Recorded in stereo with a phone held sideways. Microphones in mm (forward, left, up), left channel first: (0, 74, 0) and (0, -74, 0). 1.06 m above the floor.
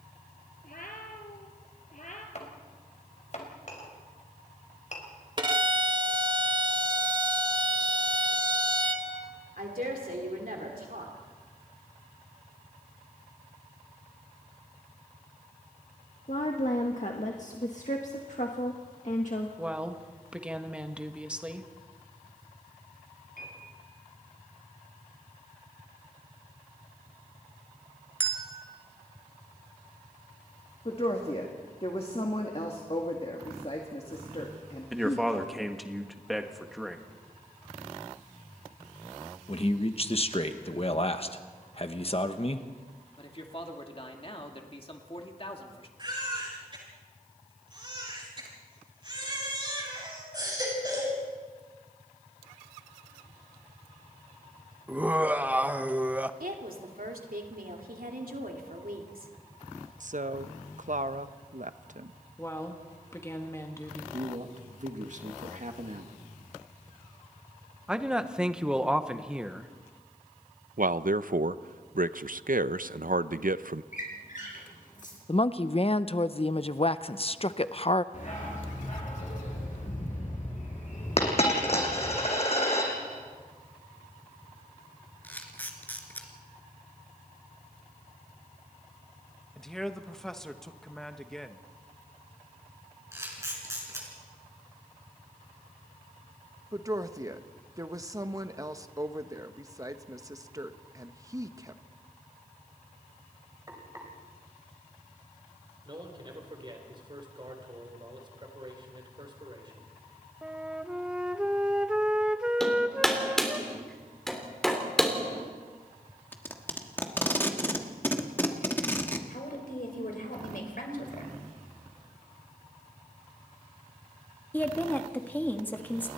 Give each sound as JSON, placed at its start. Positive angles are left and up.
{"t": 0.6, "sound": "a cat meowing", "side_deg": 75, "distance_m": 3.5}
{"t": 2.4, "sound": "chopping", "side_deg": 50, "distance_m": 3.5}
{"t": 3.7, "sound": "a clink", "side_deg": 55, "distance_m": 4.0}
{"t": 5.4, "sound": "a violin", "side_deg": -30, "distance_m": 1.7}
{"t": 9.6, "sound": "a woman speaking", "side_deg": -75, "distance_m": 2.5}
{"t": 16.3, "sound": "a woman speaking", "side_deg": 55, "distance_m": 1.6}
{"t": 19.6, "sound": "a woman speaking", "side_deg": -10, "distance_m": 1.4}
{"t": 23.4, "sound": "a piano", "side_deg": 75, "distance_m": 8.5}
{"t": 28.2, "sound": "a bell", "side_deg": -15, "distance_m": 1.8}
{"t": 30.9, "sound": "a woman speaking", "side_deg": 40, "distance_m": 1.9}
{"t": 34.9, "sound": "a man speaking", "side_deg": 0, "distance_m": 1.6}
{"t": 39.5, "sound": "a man speaking", "side_deg": 40, "distance_m": 1.2}
{"t": 43.2, "sound": "a man speaking", "side_deg": 40, "distance_m": 2.5}
{"t": 46.0, "sound": "a baby crying", "side_deg": -35, "distance_m": 9.0}
{"t": 50.3, "sound": "a baby crying", "side_deg": -25, "distance_m": 6.5}
{"t": 54.9, "sound": "laughter", "side_deg": -10, "distance_m": 0.9}
{"t": 56.4, "sound": "a woman speaking", "side_deg": -80, "distance_m": 2.5}
{"t": 60.0, "sound": "a woman speaking", "side_deg": -60, "distance_m": 0.8}
{"t": 62.4, "sound": "a woman speaking", "side_deg": 20, "distance_m": 1.7}
{"t": 64.1, "sound": "a man speaking", "side_deg": -55, "distance_m": 1.7}
{"t": 67.9, "sound": "a man speaking", "side_deg": -5, "distance_m": 1.0}
{"t": 70.8, "sound": "a man speaking", "side_deg": -70, "distance_m": 0.6}
{"t": 73.9, "sound": "a squeak", "side_deg": 60, "distance_m": 5.5}
{"t": 75.3, "sound": "a woman speaking", "side_deg": 40, "distance_m": 0.6}
{"t": 78.1, "sound": "a dog barking", "side_deg": 55, "distance_m": 6.5}
{"t": 81.2, "sound": "a dropped coin", "side_deg": 45, "distance_m": 4.0}
{"t": 85.2, "sound": "a camera shutter", "side_deg": 10, "distance_m": 2.5}
{"t": 89.5, "sound": "a man speaking", "side_deg": 5, "distance_m": 1.2}
{"t": 93.1, "sound": "a camera shutter", "side_deg": -20, "distance_m": 5.5}
{"t": 96.7, "sound": "a woman speaking", "side_deg": -25, "distance_m": 1.0}
{"t": 103.7, "sound": "frying", "side_deg": -20, "distance_m": 4.0}
{"t": 105.8, "sound": "a man speaking", "side_deg": -35, "distance_m": 3.5}
{"t": 110.4, "sound": "a flute", "side_deg": -5, "distance_m": 0.6}
{"t": 112.6, "sound": "hammering", "side_deg": 5, "distance_m": 3.0}
{"t": 116.3, "sound": "tape being pulled", "side_deg": 15, "distance_m": 1.4}
{"t": 119.3, "sound": "a woman speaking", "side_deg": 70, "distance_m": 4.5}
{"t": 124.5, "sound": "a woman speaking", "side_deg": 10, "distance_m": 1.2}